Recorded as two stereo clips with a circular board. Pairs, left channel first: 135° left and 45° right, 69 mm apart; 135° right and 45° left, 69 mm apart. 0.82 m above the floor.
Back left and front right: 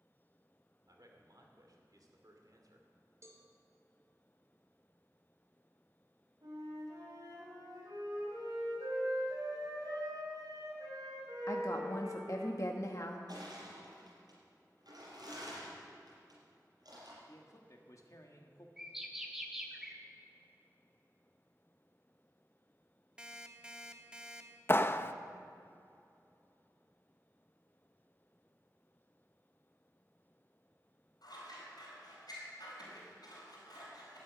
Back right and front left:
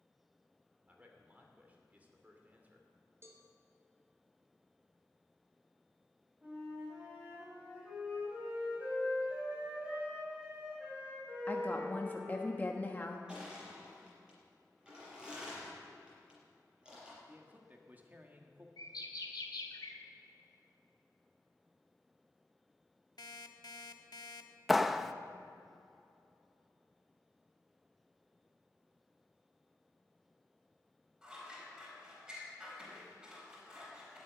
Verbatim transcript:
I reckon my question is the first answer. I've got one for every bed in the house. The ecliptic was carrying...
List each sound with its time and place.
0.9 s a man speaking: 20° right, 2.5 m
3.2 s a cowbell: 5° right, 1.9 m
6.4 s a flute: 25° right, 5 m
11.5 s a woman speaking: 165° left, 1.0 m
13.3 s crushing: 30° right, 5.5 m
17.3 s a man speaking: 105° left, 1.6 m
18.8 s a bird: 130° right, 1.6 m
23.2 s an alarm clock: 120° right, 1.0 m
24.7 s a clap: 130° left, 0.5 m
31.2 s scissors: 125° left, 5 m